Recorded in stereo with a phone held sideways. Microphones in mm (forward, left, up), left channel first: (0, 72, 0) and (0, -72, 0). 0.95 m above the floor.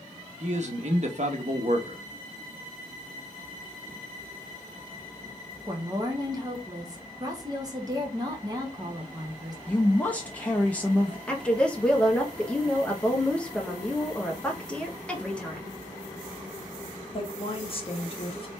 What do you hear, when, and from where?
0.4 s a man speaking: 55° right (ahead or behind), 0.8 m
5.7 s a woman speaking: 25° right (ahead or behind), 1.1 m
9.7 s a man speaking: 10° left (ahead or behind), 0.6 m
11.3 s a woman speaking: 5° left (ahead or behind), 0.8 m
17.1 s a woman speaking: 40° left (ahead or behind), 1.1 m